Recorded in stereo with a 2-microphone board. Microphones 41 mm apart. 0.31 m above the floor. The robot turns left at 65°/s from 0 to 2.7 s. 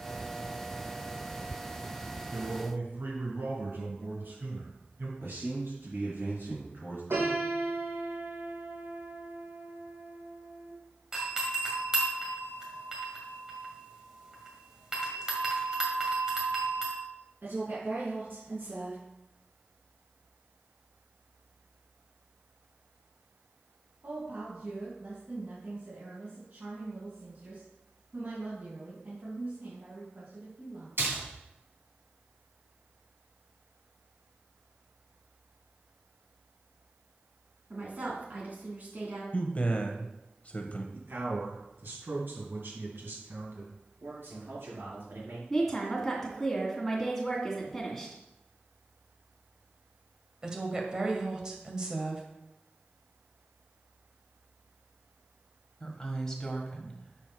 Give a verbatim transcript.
There were only three revolvers on board the schooner. I seemed to be advancing towards the... It will get very hot and serve. Oh, pardieu, less than nothing, said Aramis, a charming little seamstress, whom I love dearly, and from whose hand I requested a few lines. For myself, I'd as sooner stay down. Too bad, said the hour, the strokes of which he had just counted. Works in culture bottles, but it may... Meantime, I've got to clear, for my day's work isn't finished. Let all get very hot and serve. Her eyes darkened.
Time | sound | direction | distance
2.3 | a man speaking | 70° right (ahead or behind) | 4.5 m
5.2 | a man speaking | 70° right (ahead or behind) | 4 m
7.1 | a piano | 85° right | 3.5 m
11.1 | a doorbell | 15° right (ahead or behind) | 1.8 m
17.4 | a woman speaking | 60° right (ahead or behind) | 3.5 m
24.0 | a woman speaking | 60° right (ahead or behind) | 2.5 m
31.0 | a splash | 65° right (ahead or behind) | 3 m
37.7 | a woman speaking | 45° right (ahead or behind) | 3 m
39.3 | a man speaking | 35° left (ahead or behind) | 1.1 m
40.9 | a man speaking | 65° right (ahead or behind) | 2.5 m
44.0 | a man speaking | 70° right (ahead or behind) | 4.5 m
45.5 | a woman speaking | 5° left (ahead or behind) | 2.5 m
50.4 | a woman speaking | 20° right (ahead or behind) | 1.7 m
55.8 | a woman speaking | 15° left (ahead or behind) | 1.6 m